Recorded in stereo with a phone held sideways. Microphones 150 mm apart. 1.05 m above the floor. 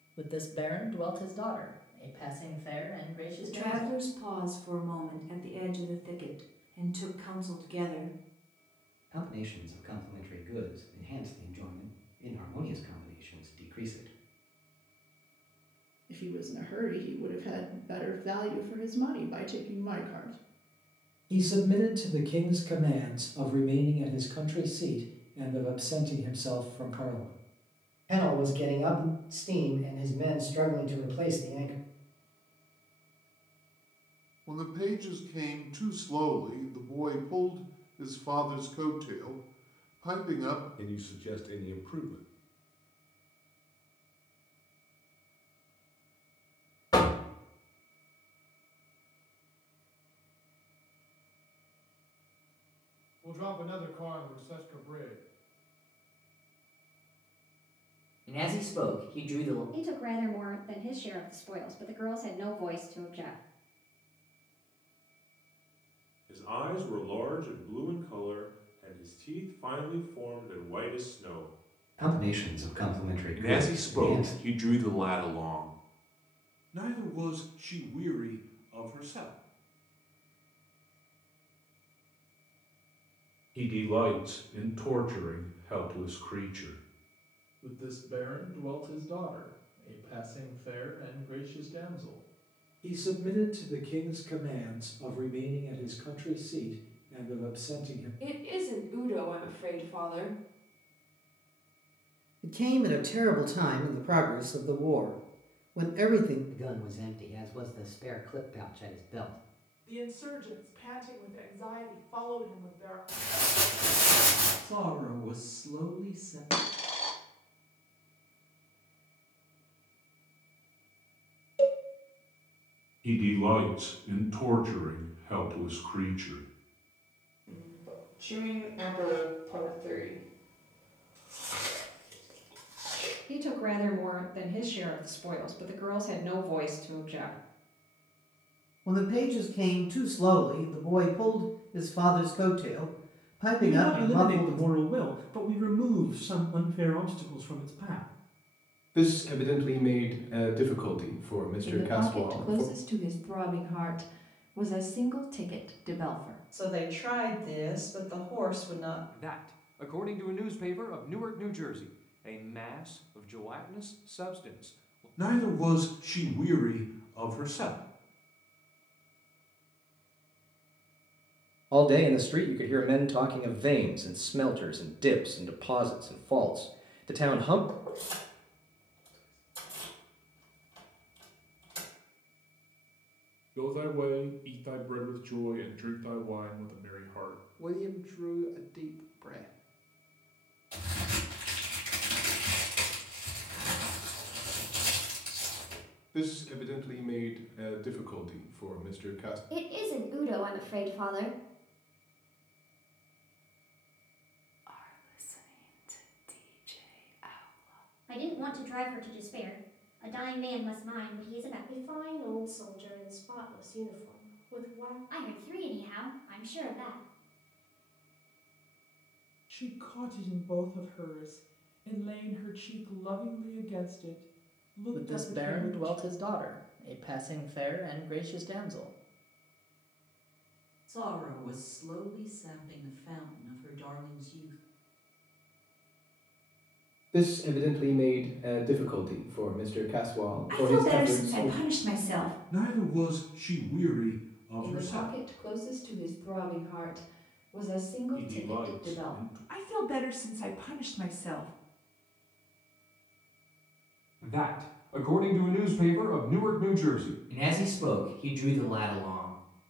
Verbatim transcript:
With this baron dwelt his daughter, a passing fair and gracious damsel. The travelers paused for a moment at the edge of the thicket, and took counsel together. Combinations of complementary goods enhance the enjoyment. Inharmonious combinations decrease it. If he was in a hurry, he would have had better value for his money by taking my cart. He submitted to the king's commands of remaining at his country seat and of absenting himself from Parliament. Hennel was getting up steam and his men struggling to replace the anchor. When the pages came too slowly, the boy pulled his father's coattail, piping up. Can you suggest any improvement? We'll drop another car on the Reseska Bridge. And as he spoke, he drew the... He took rather more than his share of the spoils, but the girls had no voice to object. His eyes were large and blue in color, and his teeth finely formed and white as snow. Combinations of complementary... And as he spoke, he drew the lad along. Neither was she weary of herself. He delights in torturing helpless creature. With this baron dwelt his daughter, a passing fair and gracious damsel. He submitted to the king's commands of remaining at his country seat and of absenting him. It isn't Udo, I'm afraid, father. It came at a terrible time in the progress of the war, when everything... The gun was empty, as was the spare clip pouch at his belt. The insurgents, panting with anxiety, followed him with their... Sorrow was slowly set. He delights in torturing helpless creature. Chewing Emperor, Part thirty. He took rather more than his share of the spoils, but the girls had no voice to object. When the pages came too slowly, the boy pulled his father's coattail, piping up and muffled... We not eliminate the moral will, but we remove some unfair obstacles from its path. This evidently made a difficulty for Mister Caswell. The pocket closest to his throbbing heart was a single ticket to Belfer. So they tried this, but the horse would not... That, according to a newspaper of Newark, New Jersey, a mass of gelatinous substance. Neither was she weary of herself. All day in the street you could hear men talking of veins and smelters and dips and deposits and faults. The town hummed... Go thy way, eat thy bread with joy, and drink thy wine with a merry heart. William drew a deep breath. This evidently made a difficulty for Mister Cast. It isn't Udo, I'm afraid, father. Are listening to D J Outlaw. I didn't want to drive her to despair. A dying man must mind what he is about. A fine old soldier in spotless uniform, with one... I heard three anyhow, I'm sure of that. She caught it in both of hers, and laying her cheek lovingly against it, looked With this baron dwelt his daughter, a passing fair and gracious damsel. Sorrow was slowly sapping the fountain of her darling's youth. This evidently made a difficulty for Mister Caswell. I feel better since I punished myself. Neither was she weary of in herself. In the pocket closest to his throbbing heart was a single he ticket to develop. I feel better since I punished myself. That, according to a newspaper of Newark, New Jersey. And as he spoke, he drew the lad along.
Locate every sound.
0.2 s a man speaking: 35° left (ahead or behind), 0.5 m; by 4.0 s 15° left (ahead or behind), 2.0 m
3.4 s a woman speaking: 40° right (ahead or behind), 0.9 m
9.1 s a man speaking: 85° right, 1.4 m
16.1 s a woman speaking: 80° right, 0.9 m
21.3 s a man speaking: 30° right (ahead or behind), 0.9 m
28.1 s a man speaking: 60° right (ahead or behind), 1.6 m
34.5 s a man speaking: 25° right (ahead or behind), 0.6 m
40.8 s a man speaking: 35° left (ahead or behind), 0.6 m
46.9 s knocking: 25° left (ahead or behind), 0.6 m
53.2 s a man speaking: 50° right (ahead or behind), 1.7 m
58.3 s a man speaking: 10° left (ahead or behind), 0.9 m
59.7 s a woman speaking: 15° right (ahead or behind), 0.8 m
66.3 s a man speaking: 30° right (ahead or behind), 0.9 m
72.0 s a man speaking: 60° right (ahead or behind), 1.1 m
73.4 s a man speaking: centre (ahead or behind), 0.8 m
76.7 s a man speaking: 50° right (ahead or behind), 0.8 m
83.5 s a man speaking: 5° right (ahead or behind), 1.7 m
87.6 s a man speaking: 40° right (ahead or behind), 1.9 m
92.8 s a man speaking: 15° right (ahead or behind), 0.9 m
98.2 s a woman speaking: 45° right (ahead or behind), 1.4 m
102.4 s a man speaking: 70° right (ahead or behind), 0.6 m
106.5 s a man speaking: 5° left (ahead or behind), 0.8 m
109.9 s a woman speaking: 15° left (ahead or behind), 1.9 m
113.1 s tearing paper: 40° right (ahead or behind), 1.6 m
114.6 s a woman speaking: 70° right (ahead or behind), 1.0 m
116.5 s a dropped coin: 40° left (ahead or behind), 0.6 m
121.6 s a cowbell: 40° left (ahead or behind), 0.8 m
123.0 s a man speaking: 50° right (ahead or behind), 1.4 m
127.5 s chewing: 15° right (ahead or behind), 0.8 m
133.3 s a woman speaking: 60° right (ahead or behind), 1.1 m
138.9 s a man speaking: 35° left (ahead or behind), 0.7 m
143.6 s a man speaking: 30° right (ahead or behind), 0.6 m
148.9 s a man speaking: 10° left (ahead or behind), 1.0 m
151.6 s a woman speaking: 15° right (ahead or behind), 0.9 m
156.5 s a woman speaking: 20° right (ahead or behind), 2.0 m
159.1 s a man speaking: 5° left (ahead or behind), 0.5 m
165.2 s a man speaking: 20° left (ahead or behind), 0.6 m
171.7 s a man speaking: 30° right (ahead or behind), 0.5 m
177.7 s keys jangling: 35° right (ahead or behind), 2.0 m
183.6 s a man speaking: 70° right (ahead or behind), 0.6 m
187.6 s a woman speaking: centre (ahead or behind), 0.8 m
190.7 s a crack: 65° right (ahead or behind), 1.6 m
196.1 s a man speaking: centre (ahead or behind), 0.9 m
199.5 s a woman speaking: 25° right (ahead or behind), 0.8 m
204.7 s whispering: 15° left (ahead or behind), 0.5 m
208.1 s a woman speaking: 15° right (ahead or behind), 1.8 m
211.7 s a woman speaking: 45° right (ahead or behind), 1.9 m
215.1 s a woman speaking: 65° right (ahead or behind), 1.1 m
219.5 s a woman speaking: 40° left (ahead or behind), 0.7 m
224.9 s a man speaking: 30° right (ahead or behind), 0.5 m
230.9 s a woman speaking: 25° right (ahead or behind), 2 m
237.1 s a man speaking: 30° right (ahead or behind), 1.9 m
240.5 s a woman speaking: 70° right (ahead or behind), 1.3 m
242.5 s a man speaking: 20° left (ahead or behind), 2.0 m
244.6 s a woman speaking: 25° left (ahead or behind), 1.9 m
248.1 s a man speaking: 30° right (ahead or behind), 1.1 m
249.5 s a woman speaking: 15° left (ahead or behind), 1.2 m
254.2 s a man speaking: 35° right (ahead or behind), 2 m
257.3 s a man speaking: 55° right (ahead or behind), 1.4 m